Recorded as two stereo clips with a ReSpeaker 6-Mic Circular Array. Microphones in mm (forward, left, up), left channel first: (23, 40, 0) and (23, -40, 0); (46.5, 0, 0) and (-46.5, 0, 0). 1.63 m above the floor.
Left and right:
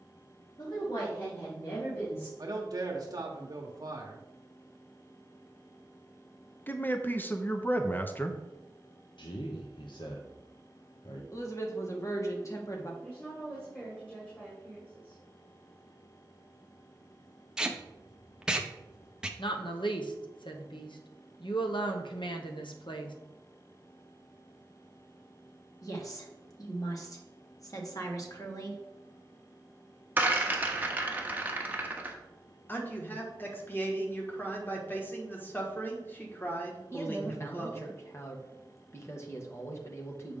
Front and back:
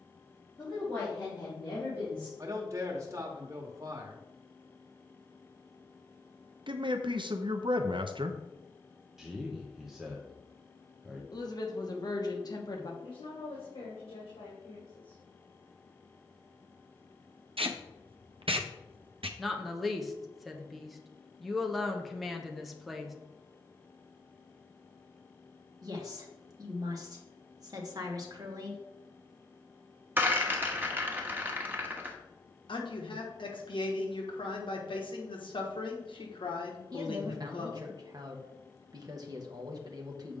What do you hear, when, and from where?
0.6 s a woman speaking: 65° left, 3.5 m; by 2.3 s 30° left, 3.5 m
2.4 s a man speaking: 125° right, 0.9 m
6.7 s a man speaking: 155° left, 0.6 m
9.2 s a man speaking: 95° left, 0.8 m
11.3 s a woman speaking: 40° left, 1.3 m
13.0 s a woman speaking: 15° left, 1.7 m
17.6 s tape being pulled: 170° right, 0.6 m
19.4 s a woman speaking: 90° left, 1.0 m
25.8 s a woman speaking: 135° left, 1.6 m
30.2 s a rattle: 135° right, 1.1 m
32.7 s a man speaking: 25° left, 1.5 m
36.9 s a man speaking: 140° left, 1.0 m